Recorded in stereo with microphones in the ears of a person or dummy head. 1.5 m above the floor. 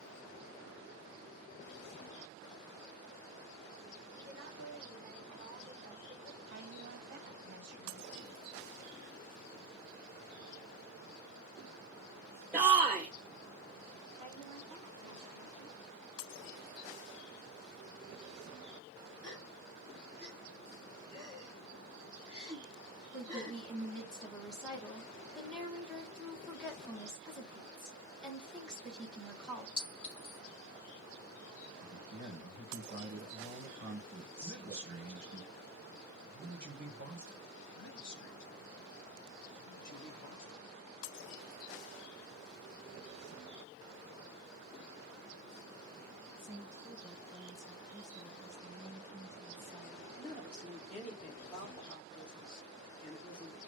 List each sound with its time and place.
4.2 s a woman speaking: 55° right (ahead or behind), 1.7 m
6.5 s a woman speaking: 60° right (ahead or behind), 1.0 m
12.5 s a shout: 5° right (ahead or behind), 0.7 m
14.2 s a woman speaking: 40° right (ahead or behind), 1.6 m
19.2 s a gasp: centre (ahead or behind), 1.7 m
23.1 s a woman speaking: 5° left (ahead or behind), 1.1 m
29.8 s a clink: 15° left (ahead or behind), 1.8 m
31.8 s a man speaking: 55° right (ahead or behind), 1.8 m
34.4 s a man speaking: 50° right (ahead or behind), 1.8 m
37.8 s a man speaking: 60° left (ahead or behind), 1.1 m
46.4 s a woman speaking: 10° right (ahead or behind), 0.5 m
50.2 s a woman speaking: 5° left (ahead or behind), 1.5 m